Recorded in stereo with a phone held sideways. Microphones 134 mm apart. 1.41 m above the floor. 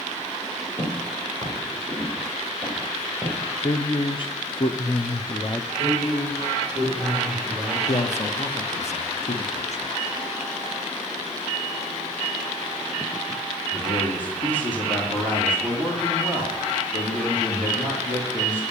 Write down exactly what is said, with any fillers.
Figures, put him into right figures, put him into right. He also offers to the picture. The various pieces of apparatus were working well, but the engine had not yet been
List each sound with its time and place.
0.8 s footsteps: 5° left (ahead or behind), 7.5 m; by 3.5 s 10° right (ahead or behind), 8 m
3.6 s a man speaking: 40° left (ahead or behind), 0.6 m
5.8 s a man speaking: 10° right (ahead or behind), 3 m
7.9 s a man speaking: 60° left (ahead or behind), 1.1 m
13.7 s a man speaking: 10° left (ahead or behind), 3 m